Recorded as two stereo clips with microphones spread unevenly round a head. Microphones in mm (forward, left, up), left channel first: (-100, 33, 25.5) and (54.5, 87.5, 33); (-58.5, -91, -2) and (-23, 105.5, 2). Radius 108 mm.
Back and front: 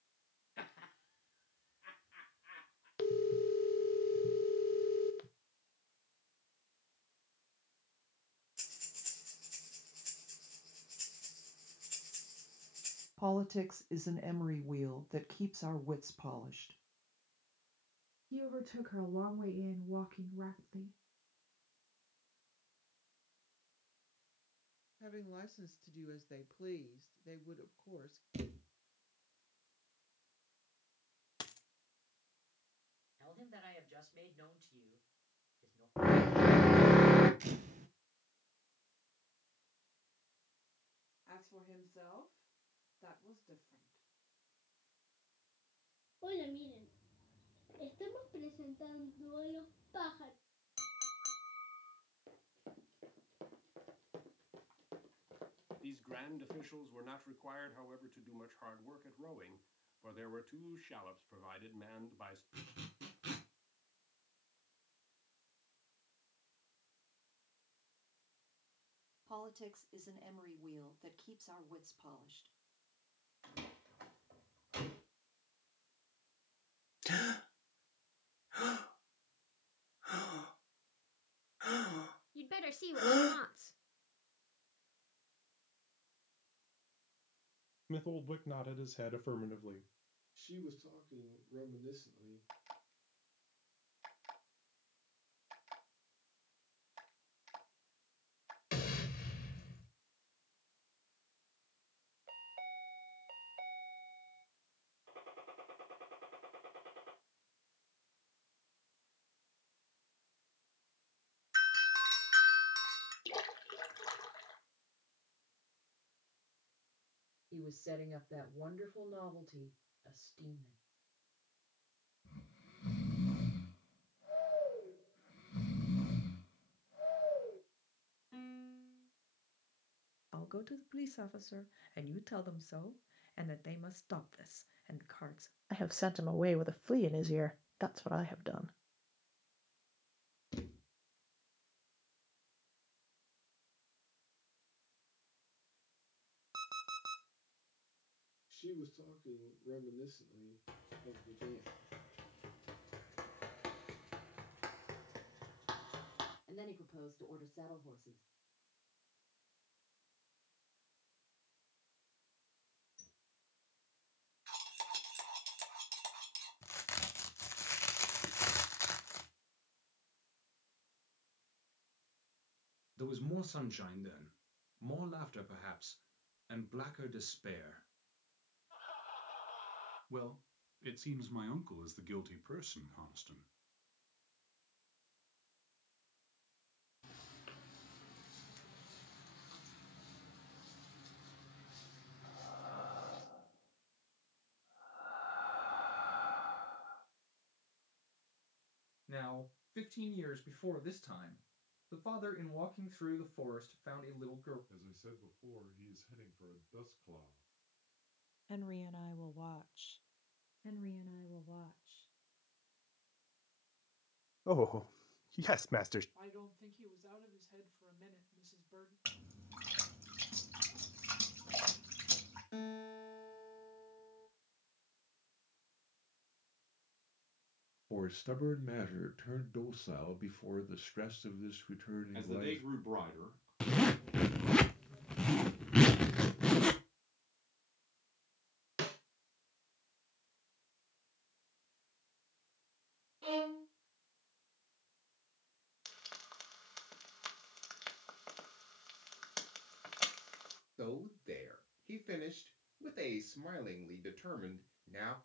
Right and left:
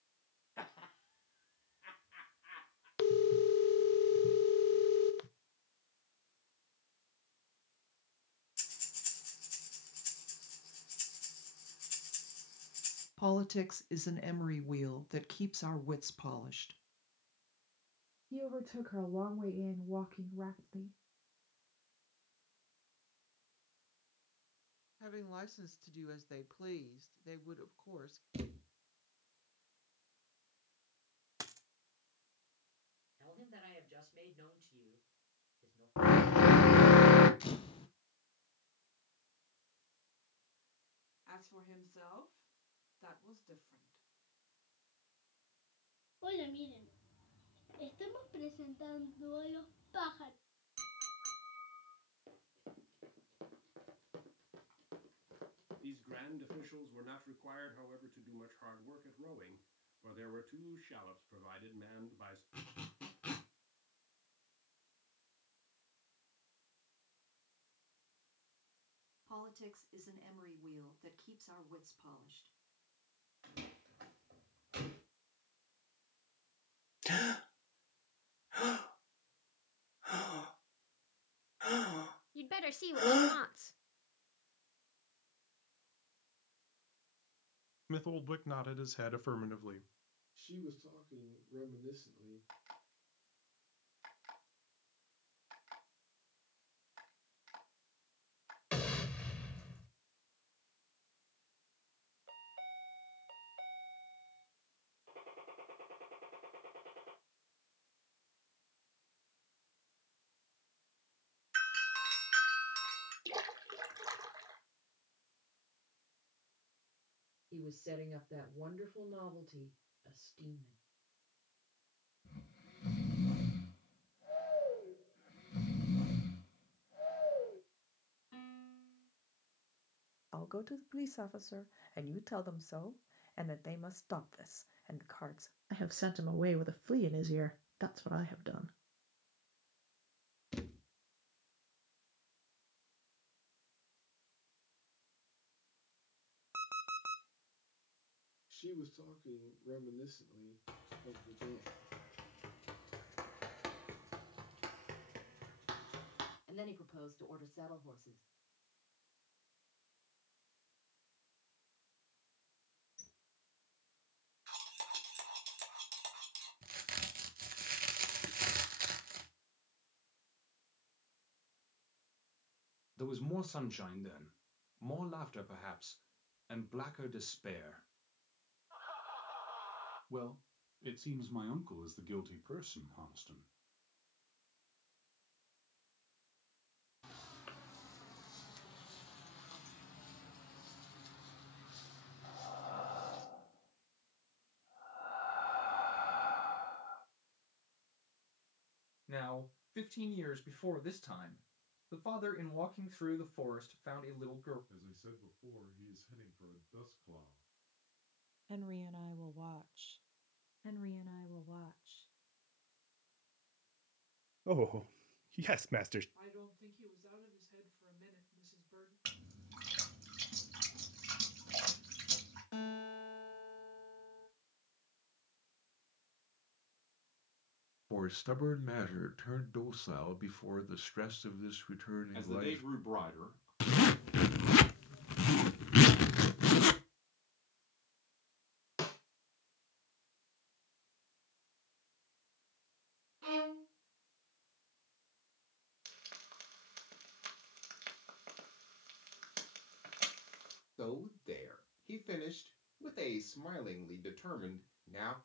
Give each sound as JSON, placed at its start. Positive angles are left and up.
{"t": 0.6, "sound": "laughter", "azimuth_deg": 180, "distance_m": 1.2}
{"t": 3.0, "sound": "a phone ringing", "azimuth_deg": -120, "distance_m": 0.5}
{"t": 8.6, "sound": "breathing", "azimuth_deg": -70, "distance_m": 2.5}
{"t": 13.2, "sound": "a woman speaking", "azimuth_deg": -60, "distance_m": 1.0}
{"t": 18.3, "sound": "a woman speaking", "azimuth_deg": 0, "distance_m": 1.3}
{"t": 25.0, "sound": "a woman speaking", "azimuth_deg": -110, "distance_m": 1.0}
{"t": 28.3, "sound": "a thud", "azimuth_deg": 35, "distance_m": 0.9}
{"t": 31.4, "sound": "a dropped coin", "azimuth_deg": 145, "distance_m": 0.9}
{"t": 33.2, "sound": "a man speaking", "azimuth_deg": 25, "distance_m": 4.5}
{"t": 36.0, "sound": "a drill", "azimuth_deg": -75, "distance_m": 1.2}
{"t": 37.4, "sound": "a camera shutter", "azimuth_deg": -35, "distance_m": 0.6}
{"t": 41.3, "sound": "a woman speaking", "azimuth_deg": -85, "distance_m": 3.0}
{"t": 46.2, "sound": "a child speaking", "azimuth_deg": -85, "distance_m": 2.0}
{"t": 50.8, "sound": "a clink", "azimuth_deg": 85, "distance_m": 4.5}
{"t": 52.3, "sound": "running footsteps", "azimuth_deg": 30, "distance_m": 2.5}
{"t": 55.8, "sound": "a man speaking", "azimuth_deg": 105, "distance_m": 3.0}
{"t": 62.5, "sound": "a zipper", "azimuth_deg": -15, "distance_m": 2.0}
{"t": 69.3, "sound": "a woman speaking", "azimuth_deg": 80, "distance_m": 3.5}
{"t": 73.4, "sound": "a door slam", "azimuth_deg": 35, "distance_m": 5.0}
{"t": 77.0, "sound": "a gasp", "azimuth_deg": -150, "distance_m": 2.0}
{"t": 82.3, "sound": "a woman speaking", "azimuth_deg": -130, "distance_m": 1.0}
{"t": 87.9, "sound": "a man speaking", "azimuth_deg": -95, "distance_m": 1.0}
{"t": 90.4, "sound": "a man speaking", "azimuth_deg": 35, "distance_m": 3.5}
{"t": 92.5, "sound": "an alarm clock", "azimuth_deg": 65, "distance_m": 4.5}
{"t": 98.7, "sound": "an explosion", "azimuth_deg": 180, "distance_m": 2.5}
{"t": 102.3, "sound": "a chime", "azimuth_deg": 40, "distance_m": 0.9}
{"t": 105.1, "sound": "a gunshot", "azimuth_deg": 25, "distance_m": 4.0}
{"t": 111.5, "sound": "a doorbell", "azimuth_deg": 90, "distance_m": 1.8}
{"t": 113.2, "sound": "a splash", "azimuth_deg": 140, "distance_m": 1.3}
{"t": 117.5, "sound": "a woman speaking", "azimuth_deg": 30, "distance_m": 4.5}
{"t": 122.2, "sound": "snoring", "azimuth_deg": -135, "distance_m": 3.0}
{"t": 128.3, "sound": "a piano", "azimuth_deg": -70, "distance_m": 4.0}
{"t": 130.3, "sound": "a woman speaking", "azimuth_deg": -175, "distance_m": 1.3}
{"t": 135.7, "sound": "a woman speaking", "azimuth_deg": 105, "distance_m": 0.7}
{"t": 140.5, "sound": "a thud", "azimuth_deg": 170, "distance_m": 0.9}
{"t": 146.5, "sound": "an alarm clock", "azimuth_deg": 20, "distance_m": 0.6}
{"t": 148.5, "sound": "a man speaking", "azimuth_deg": -120, "distance_m": 3.5}
{"t": 150.7, "sound": "running footsteps", "azimuth_deg": -115, "distance_m": 2.5}
{"t": 156.5, "sound": "a woman speaking", "azimuth_deg": -85, "distance_m": 4.0}
{"t": 163.0, "sound": "a squeak", "azimuth_deg": -125, "distance_m": 3.0}
{"t": 164.5, "sound": "cutlery clinking", "azimuth_deg": 35, "distance_m": 2.5}
{"t": 166.6, "sound": "a crack", "azimuth_deg": 125, "distance_m": 1.1}
{"t": 173.0, "sound": "a man speaking", "azimuth_deg": -15, "distance_m": 1.6}
{"t": 178.7, "sound": "laughter", "azimuth_deg": 160, "distance_m": 1.6}
{"t": 180.1, "sound": "a man speaking", "azimuth_deg": 10, "distance_m": 1.4}
{"t": 187.0, "sound": "footsteps", "azimuth_deg": 175, "distance_m": 2.5}
{"t": 192.2, "sound": "breathing", "azimuth_deg": -135, "distance_m": 1.2}
{"t": 199.1, "sound": "a man speaking", "azimuth_deg": -135, "distance_m": 1.5}
{"t": 204.7, "sound": "a man speaking", "azimuth_deg": 45, "distance_m": 3.0}
{"t": 208.5, "sound": "a woman speaking", "azimuth_deg": 145, "distance_m": 0.7}
{"t": 210.6, "sound": "a woman speaking", "azimuth_deg": -120, "distance_m": 0.7}
{"t": 214.5, "sound": "a man speaking", "azimuth_deg": 130, "distance_m": 0.6}
{"t": 216.2, "sound": "a woman speaking", "azimuth_deg": 70, "distance_m": 4.0}
{"t": 219.1, "sound": "a splash", "azimuth_deg": 90, "distance_m": 3.0}
{"t": 222.5, "sound": "a guitar", "azimuth_deg": -115, "distance_m": 3.5}
{"t": 227.9, "sound": "a man speaking", "azimuth_deg": -110, "distance_m": 1.3}
{"t": 232.1, "sound": "a man speaking", "azimuth_deg": -35, "distance_m": 2.5}
{"t": 233.6, "sound": "a zipper", "azimuth_deg": -75, "distance_m": 0.7}
{"t": 238.8, "sound": "a snare drum", "azimuth_deg": -25, "distance_m": 1.1}
{"t": 243.2, "sound": "a violin", "azimuth_deg": 75, "distance_m": 2.0}
{"t": 245.8, "sound": "frying", "azimuth_deg": 110, "distance_m": 2.0}
{"t": 250.8, "sound": "a man speaking", "azimuth_deg": -35, "distance_m": 2.5}